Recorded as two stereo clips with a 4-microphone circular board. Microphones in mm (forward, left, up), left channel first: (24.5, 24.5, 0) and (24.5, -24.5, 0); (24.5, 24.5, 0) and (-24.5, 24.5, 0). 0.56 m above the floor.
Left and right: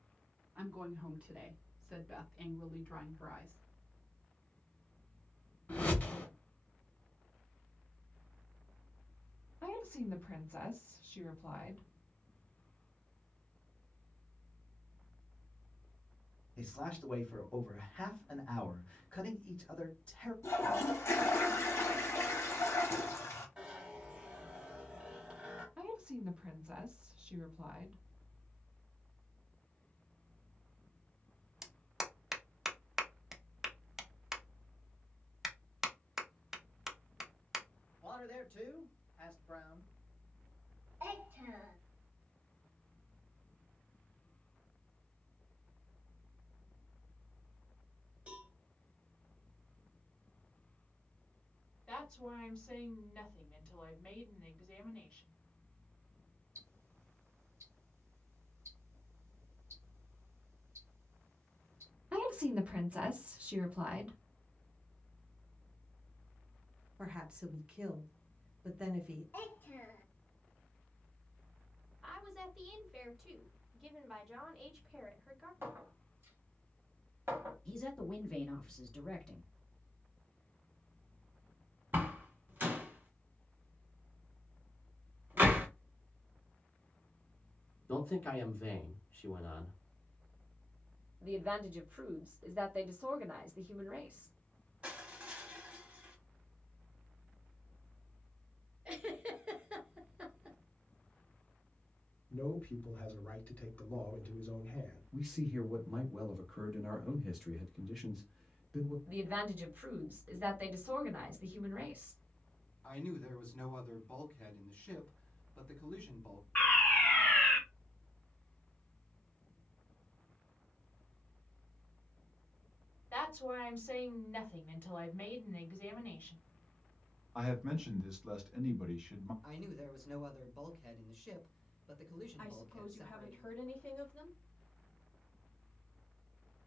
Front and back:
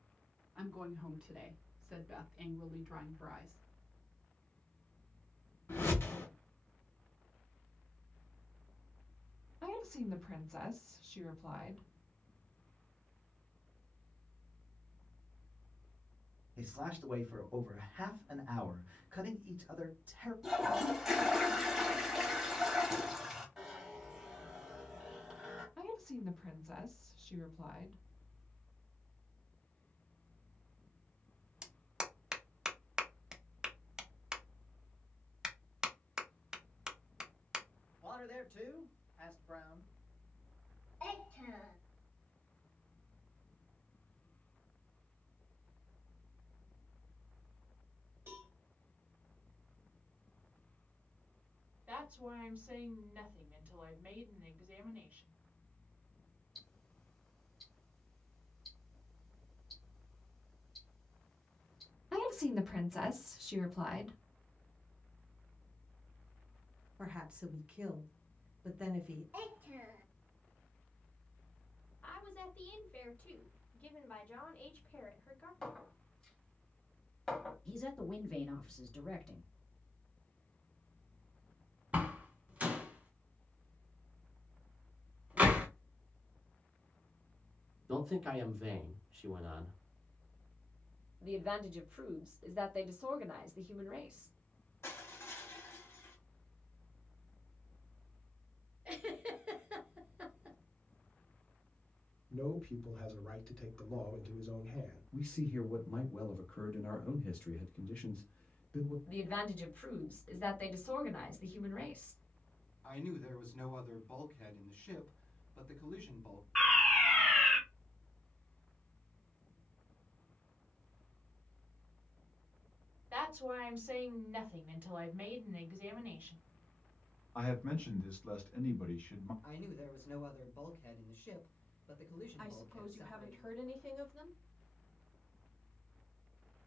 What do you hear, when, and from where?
0.6 s a woman speaking: 115° right, 1.4 m; by 3.6 s 95° left, 1.2 m
5.7 s a whoosh: 35° left, 0.9 m
9.6 s a woman speaking: 75° left, 1.0 m
16.6 s a man speaking: 145° left, 1.2 m
20.4 s a toilet flushing: 100° left, 0.8 m
23.6 s a zipper: 120° right, 1.0 m
25.8 s a woman speaking: 75° right, 0.7 m
31.6 s a clap: 145° right, 0.5 m
38.0 s a man speaking: 40° left, 1.4 m
41.0 s a child speaking: 55° right, 1.2 m
48.3 s a cowbell: 150° right, 0.9 m
51.9 s a woman speaking: 155° left, 1.0 m
56.5 s ticking: 90° right, 0.9 m
62.1 s a woman speaking: 100° right, 0.8 m
67.0 s a woman speaking: 135° right, 0.8 m
69.3 s a child speaking: 130° left, 0.7 m
72.0 s a woman speaking: 10° right, 1.1 m
75.6 s a clink: 80° right, 1.1 m
77.7 s a man speaking: 45° left, 0.9 m
81.9 s a door slam: 125° right, 1.3 m
87.9 s a man speaking: 110° left, 0.8 m
91.2 s a woman speaking: 115° right, 0.8 m
94.8 s crushing: 25° right, 1.0 m
98.8 s a giggle: 135° right, 0.9 m
102.3 s a man speaking: 70° left, 1.5 m
105.1 s a man speaking: 10° right, 0.8 m
109.1 s a woman speaking: 50° right, 1.3 m
112.8 s a man speaking: 40° left, 1.5 m
116.5 s a fire alarm: 95° left, 1.6 m
123.1 s a woman speaking: 130° left, 1.1 m
127.3 s a man speaking: 20° right, 0.8 m
129.4 s a man speaking: 5° right, 1.0 m
132.4 s a woman speaking: 75° left, 1.2 m